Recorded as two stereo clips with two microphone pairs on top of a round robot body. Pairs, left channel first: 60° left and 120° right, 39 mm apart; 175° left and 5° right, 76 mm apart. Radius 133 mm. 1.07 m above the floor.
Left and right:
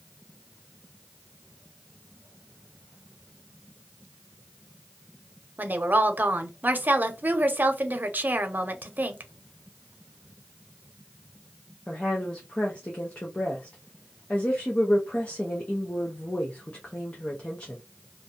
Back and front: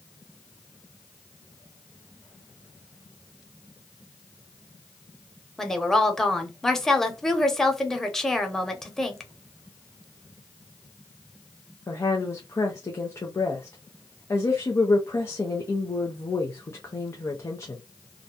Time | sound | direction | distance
5.6 | a woman speaking | 105° right | 0.8 m
11.9 | a woman speaking | 125° left | 0.6 m